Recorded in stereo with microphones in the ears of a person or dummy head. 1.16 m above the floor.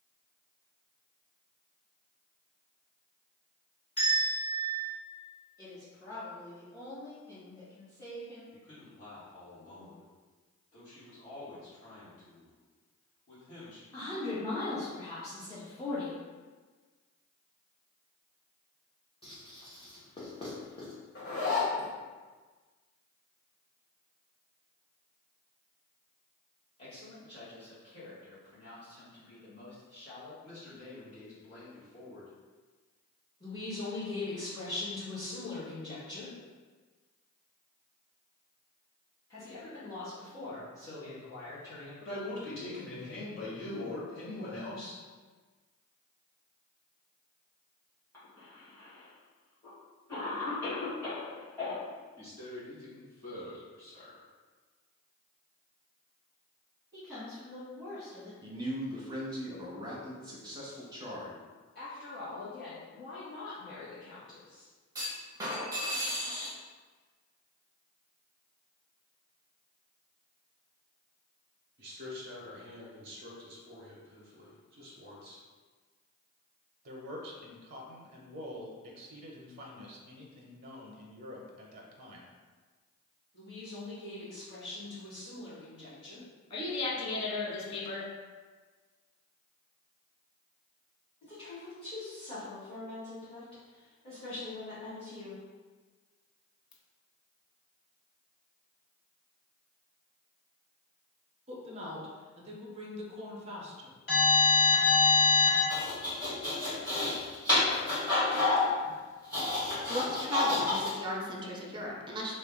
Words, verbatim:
It is probably the only thing that can save him. He couldn't laugh all alone, though she was always trying to. With him, she. A hundred miles, perhaps, instead of forty. Excellent judges of character pronounced him to be the most shallow. Mister Damon gazed blankly forward. Louise only gave expression to a similar conjecture. Has he ever been lost before? Sylvia inquired, turning up. But I won't be taken in hand by you or anyone else. Is there anything further, sir? He comes from the worst of the... He knew the frenzy of a rapid, successful charge. After all, again, why not marry the Countess? He stretched out her hand and stroked his forehead pitifully, just once. Their works in cotton and wool exceeded in fineness anything known in Europe at that time. Louise only gave expression to a similar conjecture. Are you the acting editor of this paper? It's a trifle too subtle for a man's intellect, especially when that man is you. Put them out, and they will bring the corn faster. What travel has the yard centers of Europe, unless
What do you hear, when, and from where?
4.0 s a bell: 20° left (ahead or behind), 1.7 m
5.6 s a woman speaking: 10° left (ahead or behind), 1.9 m
8.5 s a man speaking: 40° left (ahead or behind), 1.6 m
13.9 s a woman speaking: 10° left (ahead or behind), 0.7 m
19.2 s writing: 20° left (ahead or behind), 0.9 m
21.1 s a zipper: 40° left (ahead or behind), 0.9 m
26.8 s a man speaking: 25° left (ahead or behind), 1.8 m
30.4 s a man speaking: 40° left (ahead or behind), 1.6 m
33.4 s a woman speaking: 15° left (ahead or behind), 1.7 m
39.3 s a man speaking: 10° left (ahead or behind), 1.0 m
42.0 s a man speaking: 55° left (ahead or behind), 1.6 m
48.1 s a cough: 5° left (ahead or behind), 1.5 m
52.2 s a man speaking: 5° left (ahead or behind), 1.7 m
56.9 s a woman speaking: centre (ahead or behind), 1.8 m
58.4 s a man speaking: 30° right (ahead or behind), 0.7 m
61.8 s a woman speaking: 45° left (ahead or behind), 0.9 m
65.0 s a clunk: 25° right (ahead or behind), 0.7 m
71.8 s a man speaking: 40° right (ahead or behind), 0.6 m
76.8 s a man speaking: 45° right (ahead or behind), 0.6 m
83.3 s a woman speaking: 50° left (ahead or behind), 1.5 m
86.5 s a woman speaking: 40° left (ahead or behind), 1.2 m
91.2 s a woman speaking: 25° left (ahead or behind), 1.7 m
96.7 s a ringtone: 65° left (ahead or behind), 0.7 m
101.5 s a woman speaking: 30° right (ahead or behind), 0.6 m
104.1 s an alarm: 40° left (ahead or behind), 1.6 m
105.7 s chopping: 15° left (ahead or behind), 1.9 m
109.9 s a woman speaking: 20° right (ahead or behind), 0.5 m